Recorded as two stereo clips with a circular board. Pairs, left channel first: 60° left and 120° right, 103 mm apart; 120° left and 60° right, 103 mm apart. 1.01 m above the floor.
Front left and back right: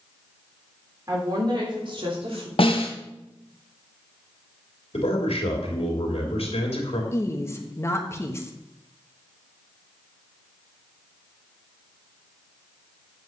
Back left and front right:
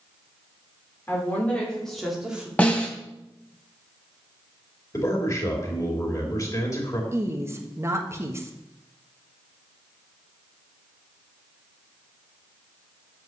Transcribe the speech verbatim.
I wonder if it's just a fluke. The barbershop you will remember stands across. Ease, not peace.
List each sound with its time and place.
1.1 s a woman speaking: 170° right, 3 m; by 2.5 s 140° right, 2.5 m
2.6 s a snare drum: 45° left, 1.8 m
4.9 s a man speaking: 65° left, 3 m
7.1 s a woman speaking: straight ahead, 1.3 m